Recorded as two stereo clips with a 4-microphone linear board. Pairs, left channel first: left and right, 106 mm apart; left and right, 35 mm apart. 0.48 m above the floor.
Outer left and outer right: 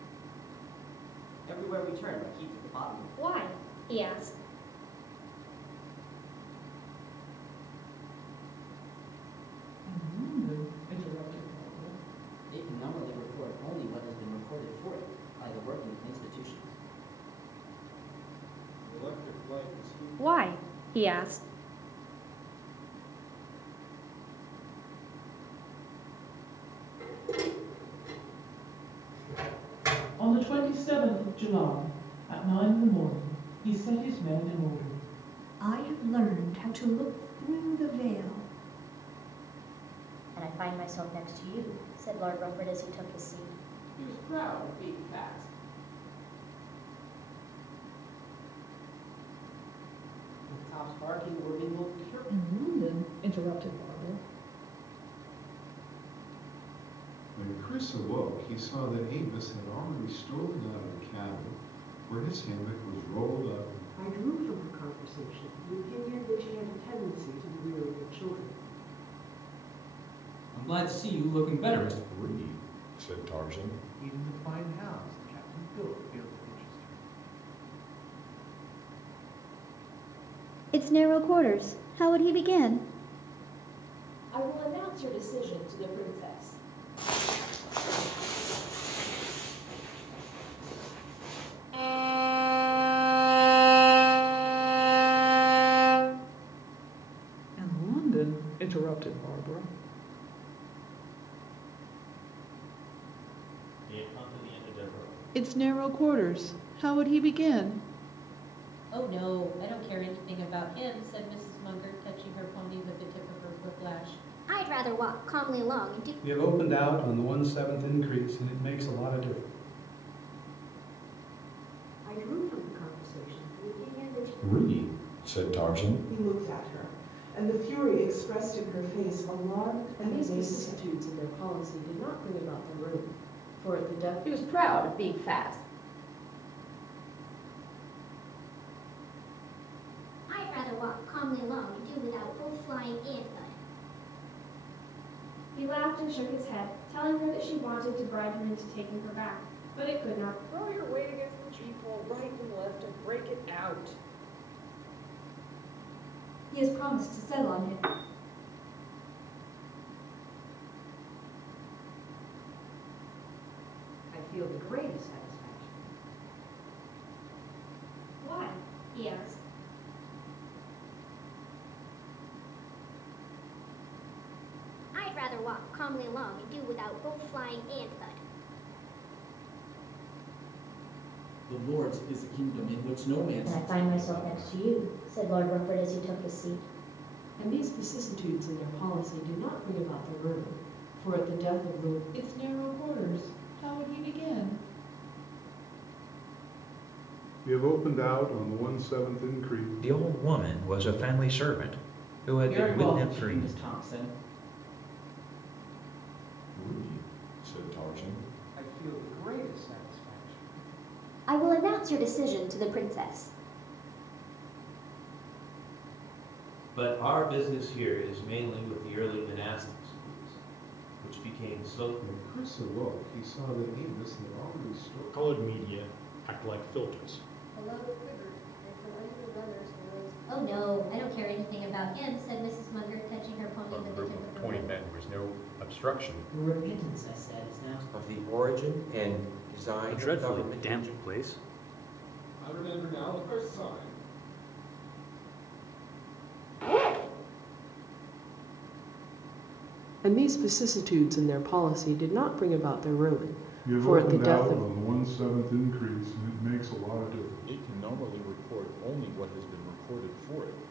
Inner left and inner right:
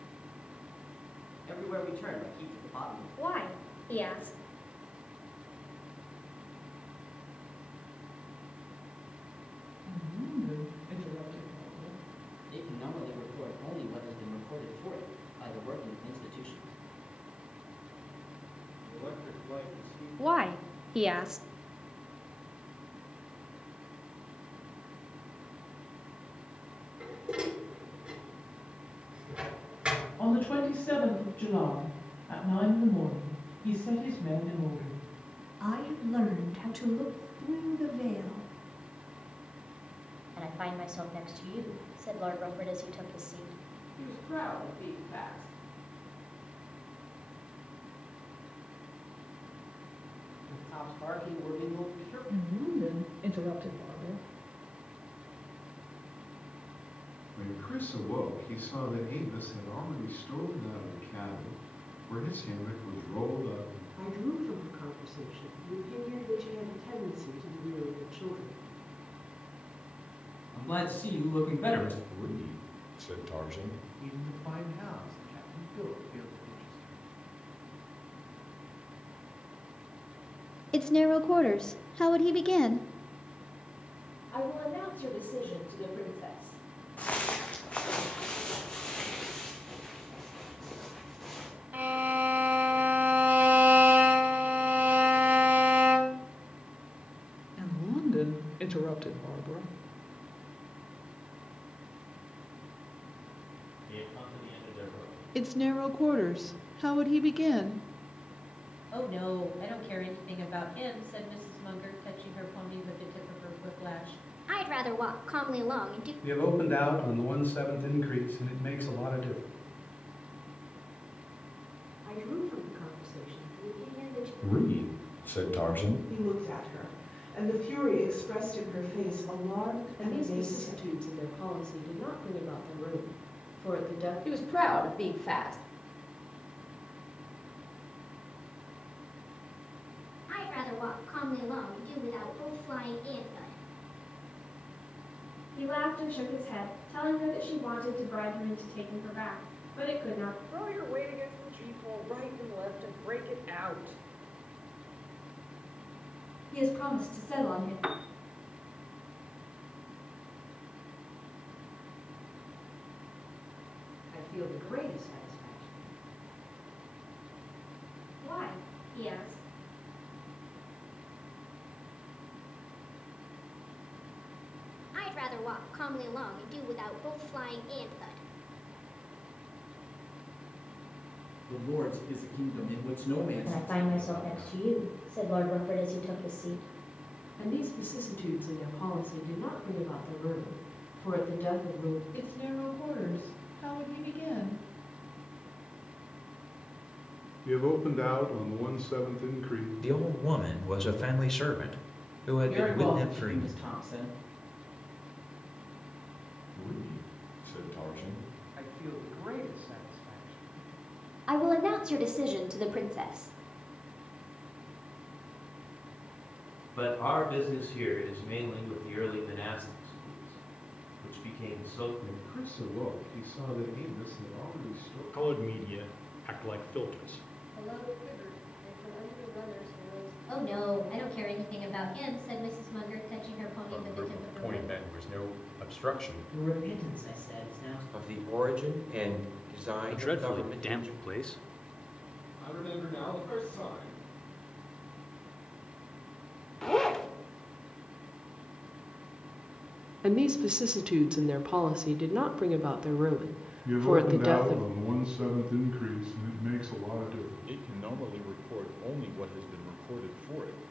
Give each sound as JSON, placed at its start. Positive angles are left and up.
{"t": 1.5, "sound": "a man speaking", "side_deg": 45, "distance_m": 4.5}
{"t": 3.2, "sound": "a woman speaking", "side_deg": 60, "distance_m": 2.0}
{"t": 9.9, "sound": "a woman speaking", "side_deg": -35, "distance_m": 3.5}
{"t": 12.5, "sound": "a man speaking", "side_deg": 35, "distance_m": 3.0}
{"t": 18.9, "sound": "a man speaking", "side_deg": 70, "distance_m": 8.5}
{"t": 20.2, "sound": "a woman speaking", "side_deg": -15, "distance_m": 0.7}
{"t": 27.0, "sound": "dishes clattering", "side_deg": -30, "distance_m": 5.0}
{"t": 30.2, "sound": "a woman speaking", "side_deg": 65, "distance_m": 3.5}
{"t": 35.6, "sound": "a woman speaking", "side_deg": -5, "distance_m": 3.5}
{"t": 40.4, "sound": "a woman speaking", "side_deg": -25, "distance_m": 2.0}
{"t": 44.0, "sound": "a woman speaking", "side_deg": 70, "distance_m": 5.0}
{"t": 50.5, "sound": "a man speaking", "side_deg": 70, "distance_m": 4.0}
{"t": 52.3, "sound": "a woman speaking", "side_deg": -60, "distance_m": 1.6}
{"t": 57.4, "sound": "a man speaking", "side_deg": 70, "distance_m": 4.5}
{"t": 64.0, "sound": "a woman speaking", "side_deg": -10, "distance_m": 4.0}
{"t": 70.5, "sound": "a man speaking", "side_deg": 65, "distance_m": 3.5}
{"t": 72.1, "sound": "a man speaking", "side_deg": -10, "distance_m": 2.0}
{"t": 74.0, "sound": "a man speaking", "side_deg": 10, "distance_m": 2.5}
{"t": 80.7, "sound": "a woman speaking", "side_deg": 20, "distance_m": 0.7}
{"t": 84.3, "sound": "a woman speaking", "side_deg": 75, "distance_m": 7.5}
{"t": 87.0, "sound": "footsteps", "side_deg": 50, "distance_m": 2.0}
{"t": 91.7, "sound": "a violin", "side_deg": -65, "distance_m": 2.0}
{"t": 97.6, "sound": "a woman speaking", "side_deg": 20, "distance_m": 1.3}
{"t": 103.9, "sound": "a man speaking", "side_deg": 55, "distance_m": 3.5}
{"t": 105.3, "sound": "a woman speaking", "side_deg": -5, "distance_m": 0.8}
{"t": 108.9, "sound": "a woman speaking", "side_deg": 50, "distance_m": 3.0}
{"t": 114.5, "sound": "a woman speaking", "side_deg": -35, "distance_m": 1.4}
{"t": 116.2, "sound": "a man speaking", "side_deg": 70, "distance_m": 3.0}
{"t": 122.0, "sound": "a woman speaking", "side_deg": -25, "distance_m": 5.5}
{"t": 124.4, "sound": "a man speaking", "side_deg": 65, "distance_m": 2.5}
{"t": 126.1, "sound": "a woman speaking", "side_deg": 35, "distance_m": 6.5}
{"t": 130.0, "sound": "a woman speaking", "side_deg": 30, "distance_m": 2.5}
{"t": 134.2, "sound": "a woman speaking", "side_deg": 20, "distance_m": 1.8}
{"t": 140.3, "sound": "a woman speaking", "side_deg": 45, "distance_m": 6.0}
{"t": 145.6, "sound": "a woman speaking", "side_deg": 70, "distance_m": 6.0}
{"t": 150.5, "sound": "a woman speaking", "side_deg": -65, "distance_m": 2.5}
{"t": 156.5, "sound": "a woman speaking", "side_deg": 35, "distance_m": 5.0}
{"t": 157.8, "sound": "a piano", "side_deg": -20, "distance_m": 0.7}
{"t": 164.1, "sound": "a man speaking", "side_deg": 15, "distance_m": 4.5}
{"t": 168.2, "sound": "a woman speaking", "side_deg": 75, "distance_m": 6.0}
{"t": 174.9, "sound": "a woman speaking", "side_deg": 15, "distance_m": 1.5}
{"t": 181.5, "sound": "a man speaking", "side_deg": 75, "distance_m": 5.0}
{"t": 183.5, "sound": "a woman speaking", "side_deg": 40, "distance_m": 1.9}
{"t": 187.4, "sound": "a woman speaking", "side_deg": 75, "distance_m": 5.0}
{"t": 192.1, "sound": "a woman speaking", "side_deg": 65, "distance_m": 3.0}
{"t": 197.4, "sound": "a man speaking", "side_deg": 25, "distance_m": 1.4}
{"t": 199.8, "sound": "a man speaking", "side_deg": 10, "distance_m": 2.0}
{"t": 202.5, "sound": "a woman speaking", "side_deg": 5, "distance_m": 3.0}
{"t": 206.6, "sound": "a man speaking", "side_deg": 70, "distance_m": 3.5}
{"t": 208.6, "sound": "a man speaking", "side_deg": -55, "distance_m": 3.0}
{"t": 211.3, "sound": "a woman speaking", "side_deg": -30, "distance_m": 1.4}
{"t": 216.8, "sound": "a man speaking", "side_deg": 75, "distance_m": 5.0}
{"t": 222.0, "sound": "a man speaking", "side_deg": 65, "distance_m": 8.0}
{"t": 225.1, "sound": "a man speaking", "side_deg": 50, "distance_m": 1.3}
{"t": 227.6, "sound": "a woman speaking", "side_deg": 35, "distance_m": 3.0}
{"t": 230.3, "sound": "a woman speaking", "side_deg": 35, "distance_m": 5.0}
{"t": 233.7, "sound": "a man speaking", "side_deg": 15, "distance_m": 2.5}
{"t": 236.3, "sound": "a man speaking", "side_deg": 50, "distance_m": 7.0}
{"t": 237.9, "sound": "a man speaking", "side_deg": -35, "distance_m": 1.8}
{"t": 239.9, "sound": "a man speaking", "side_deg": 25, "distance_m": 0.9}
{"t": 242.4, "sound": "a man speaking", "side_deg": 55, "distance_m": 5.0}
{"t": 246.6, "sound": "a zipper", "side_deg": 15, "distance_m": 1.2}
{"t": 250.0, "sound": "a woman speaking", "side_deg": -30, "distance_m": 1.1}
{"t": 253.7, "sound": "a man speaking", "side_deg": -30, "distance_m": 2.5}
{"t": 257.5, "sound": "a man speaking", "side_deg": -45, "distance_m": 1.6}